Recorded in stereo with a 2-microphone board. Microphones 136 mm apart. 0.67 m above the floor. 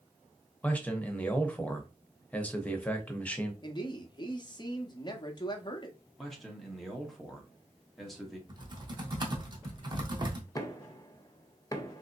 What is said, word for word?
Question in the old form as to the effect of machine. Indeed, he seemed never to have heard it. Question in the old form as to the...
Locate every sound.
0.6 s a man speaking: 10° left (ahead or behind), 0.7 m
3.6 s a man speaking: 30° left (ahead or behind), 0.8 m
6.2 s a man speaking: centre (ahead or behind), 0.9 m
8.5 s typing on a keyboard: 30° right (ahead or behind), 0.9 m
10.6 s knocking: 25° left (ahead or behind), 0.6 m